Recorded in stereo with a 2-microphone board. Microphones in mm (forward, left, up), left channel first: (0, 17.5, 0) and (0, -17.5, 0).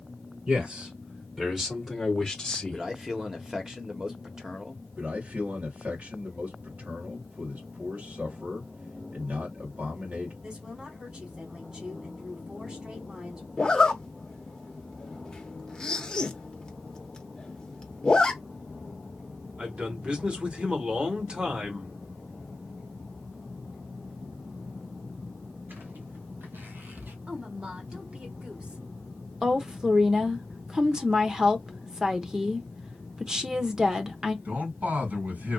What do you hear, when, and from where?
0.5 s a man speaking: 35° right (ahead or behind), 2 m; by 2.8 s 25° left (ahead or behind), 1.4 m
2.7 s a man speaking: 15° right (ahead or behind), 1.0 m
5.0 s a man speaking: 50° right (ahead or behind), 2.0 m
10.4 s a woman speaking: 30° right (ahead or behind), 1.8 m
13.6 s a zipper: 20° left (ahead or behind), 0.9 m
19.6 s a man speaking: 30° right (ahead or behind), 1.6 m
25.7 s footsteps: 65° right (ahead or behind), 1.7 m
27.3 s a woman speaking: 30° right (ahead or behind), 1.6 m
29.4 s a woman speaking: 20° right (ahead or behind), 0.8 m
34.5 s a man speaking: 55° right (ahead or behind), 3 m